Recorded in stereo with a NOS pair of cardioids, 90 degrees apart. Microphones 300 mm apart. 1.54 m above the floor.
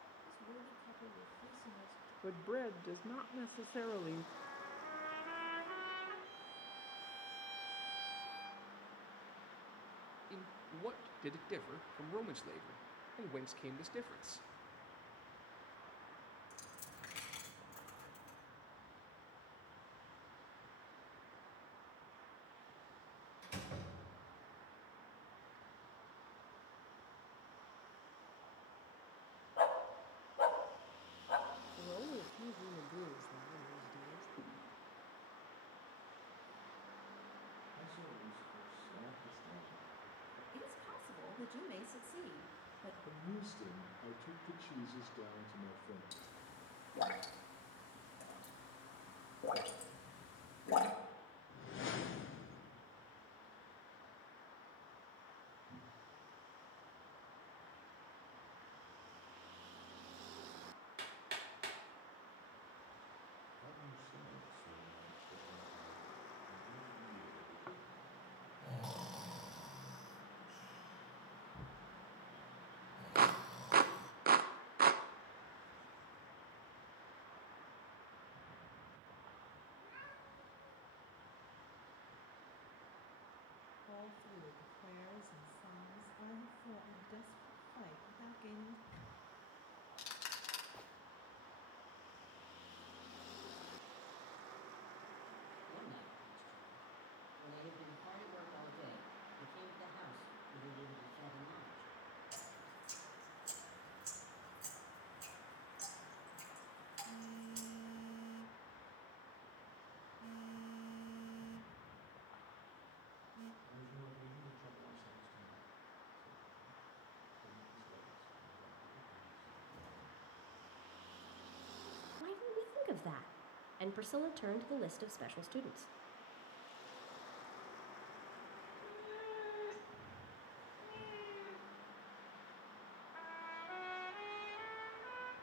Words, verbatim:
But bread does not necessarily In what did it differ from Roman slavery, and whence came this difference? There were only a few human beings now in those days. I saw Lucifer snap his head. It is possible that you may succeed, but... From Houston, I took the cheeses down to my friend. All through the prayers and songs, all fought a desperate fight without gaining. One night, when they had been hard at work all day, they came to the house where they needed to share the knowledge. Of that, and Priscilla turned to the list of special students.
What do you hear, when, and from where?
0.2 s a woman speaking: 40° left, 1.9 m
2.2 s a woman speaking: 5° left, 0.6 m
4.3 s a trumpet: 55° right, 3 m
6.2 s a violin: 50° right, 6 m
10.3 s a man speaking: 5° right, 0.6 m
16.5 s a dropped coin: 65° left, 2.5 m
23.4 s a door slam: 35° right, 4 m
29.6 s a dog barking: 40° left, 3 m
31.8 s a woman speaking: 15° left, 0.6 m
34.4 s a thud: 15° left, 2.5 m
37.8 s a man speaking: 40° right, 2 m
40.5 s a woman speaking: 5° right, 2.5 m
43.0 s a man speaking: 40° left, 2.5 m
46.1 s a pop: 60° left, 2.5 m
51.5 s a whoosh: 45° left, 0.8 m
55.7 s a cupboard door: 55° right, 5.5 m
61.0 s hammering: 35° right, 2.5 m
63.6 s a man speaking: 50° right, 4.5 m
67.7 s snoring: straight ahead, 1.2 m
73.2 s a clap: 30° right, 0.7 m
79.8 s a cat meowing: 50° right, 4 m
83.9 s a woman speaking: 30° left, 2.0 m
88.9 s ticking: 70° left, 2 m
90.7 s a gunshot: 5° left, 0.9 m
95.7 s a man speaking: 55° right, 5 m
102.3 s dripping: 50° right, 5.5 m
107.0 s a phone buzzing: 60° right, 0.7 m
113.6 s a man speaking: 65° right, 7.5 m
119.5 s a cupboard door: 20° right, 1.9 m
122.2 s a woman speaking: 45° right, 0.8 m
128.6 s a cat meowing: 60° left, 3 m
133.1 s a trumpet: 5° left, 4 m